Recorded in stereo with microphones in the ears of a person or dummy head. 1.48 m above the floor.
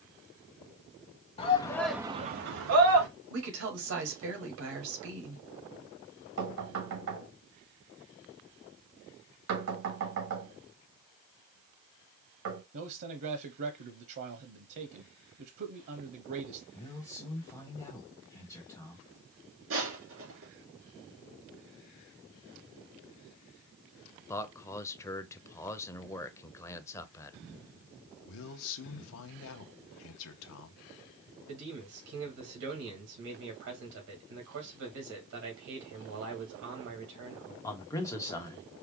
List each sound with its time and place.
1.4 s a shout: 35° left (ahead or behind), 1.0 m; by 3.1 s 80° right, 1.3 m
3.3 s a woman speaking: 70° right (ahead or behind), 1.7 m
6.4 s knocking: 65° right (ahead or behind), 1.4 m
12.7 s a man speaking: 60° right (ahead or behind), 0.6 m
16.7 s a man speaking: 20° left (ahead or behind), 1.1 m
19.7 s crushing: 75° right (ahead or behind), 2.5 m
24.3 s a man speaking: 15° left (ahead or behind), 0.5 m
28.3 s a man speaking: 75° left (ahead or behind), 0.7 m
31.5 s a man speaking: 75° right (ahead or behind), 1.6 m
37.6 s a man speaking: 20° left (ahead or behind), 0.8 m